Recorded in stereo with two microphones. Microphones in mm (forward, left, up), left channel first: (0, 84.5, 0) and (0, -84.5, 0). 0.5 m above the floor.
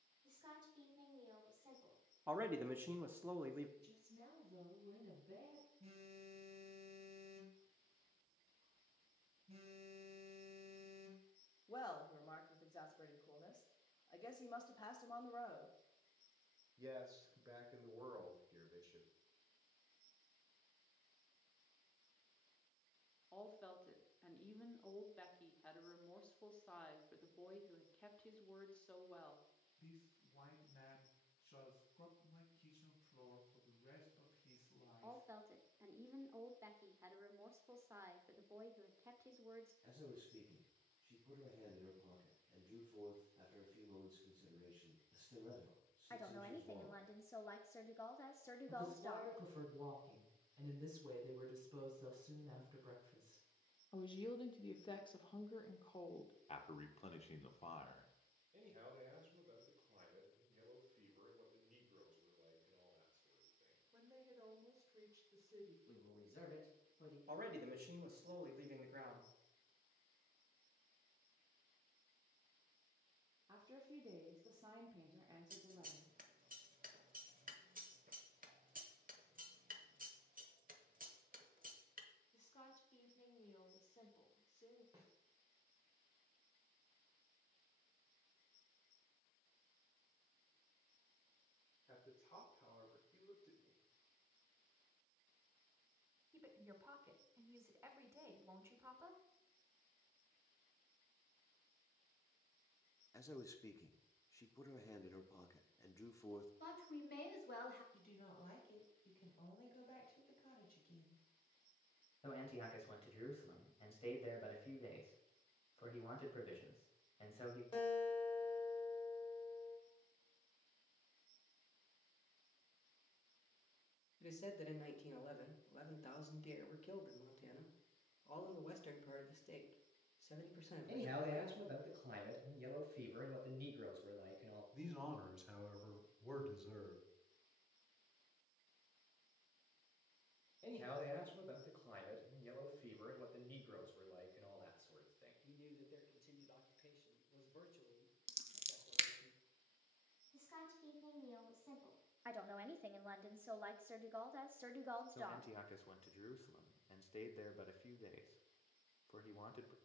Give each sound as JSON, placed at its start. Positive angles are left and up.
{"t": 0.2, "sound": "a woman speaking", "side_deg": -25, "distance_m": 4.0}
{"t": 2.3, "sound": "a man speaking", "side_deg": -10, "distance_m": 0.7}
{"t": 3.8, "sound": "a woman speaking", "side_deg": -75, "distance_m": 3.5}
{"t": 5.8, "sound": "a phone buzzing", "side_deg": -35, "distance_m": 1.1}
{"t": 11.7, "sound": "a woman speaking", "side_deg": 25, "distance_m": 1.2}
{"t": 16.8, "sound": "a man speaking", "side_deg": -20, "distance_m": 1.5}
{"t": 23.3, "sound": "a woman speaking", "side_deg": 5, "distance_m": 1.2}
{"t": 29.8, "sound": "a man speaking", "side_deg": 75, "distance_m": 3.5}
{"t": 35.0, "sound": "a woman speaking", "side_deg": -15, "distance_m": 1.0}
{"t": 39.8, "sound": "a man speaking", "side_deg": -20, "distance_m": 3.0}
{"t": 46.1, "sound": "a woman speaking", "side_deg": 15, "distance_m": 0.7}
{"t": 48.7, "sound": "a woman speaking", "side_deg": -20, "distance_m": 4.5}
{"t": 53.9, "sound": "a woman speaking", "side_deg": 25, "distance_m": 0.9}
{"t": 56.5, "sound": "a man speaking", "side_deg": 35, "distance_m": 0.9}
{"t": 58.5, "sound": "a man speaking", "side_deg": -45, "distance_m": 2.5}
{"t": 63.9, "sound": "a woman speaking", "side_deg": -20, "distance_m": 2.0}
{"t": 65.9, "sound": "a man speaking", "side_deg": 65, "distance_m": 4.0}
{"t": 67.3, "sound": "a man speaking", "side_deg": -60, "distance_m": 1.8}
{"t": 73.5, "sound": "a woman speaking", "side_deg": -20, "distance_m": 1.1}
{"t": 75.5, "sound": "scissors", "side_deg": -50, "distance_m": 0.9}
{"t": 82.3, "sound": "a woman speaking", "side_deg": 45, "distance_m": 2.0}
{"t": 84.9, "sound": "a snare drum", "side_deg": -20, "distance_m": 2.0}
{"t": 91.9, "sound": "a man speaking", "side_deg": 35, "distance_m": 5.0}
{"t": 96.3, "sound": "a woman speaking", "side_deg": -15, "distance_m": 1.3}
{"t": 103.1, "sound": "a man speaking", "side_deg": 20, "distance_m": 0.8}
{"t": 106.6, "sound": "a woman speaking", "side_deg": 70, "distance_m": 2.0}
{"t": 107.9, "sound": "a woman speaking", "side_deg": 55, "distance_m": 3.0}
{"t": 112.2, "sound": "a man speaking", "side_deg": 35, "distance_m": 3.0}
{"t": 117.7, "sound": "a guitar", "side_deg": 30, "distance_m": 2.0}
{"t": 124.2, "sound": "a man speaking", "side_deg": 40, "distance_m": 1.2}
{"t": 130.9, "sound": "a man speaking", "side_deg": -70, "distance_m": 2.0}
{"t": 134.7, "sound": "a man speaking", "side_deg": -5, "distance_m": 1.5}
{"t": 140.6, "sound": "a man speaking", "side_deg": 10, "distance_m": 2.5}
{"t": 145.4, "sound": "a man speaking", "side_deg": 60, "distance_m": 1.7}
{"t": 148.3, "sound": "scissors", "side_deg": -40, "distance_m": 0.5}
{"t": 150.3, "sound": "a woman speaking", "side_deg": 15, "distance_m": 3.5}
{"t": 152.2, "sound": "a woman speaking", "side_deg": -10, "distance_m": 0.7}
{"t": 155.2, "sound": "a man speaking", "side_deg": 35, "distance_m": 0.8}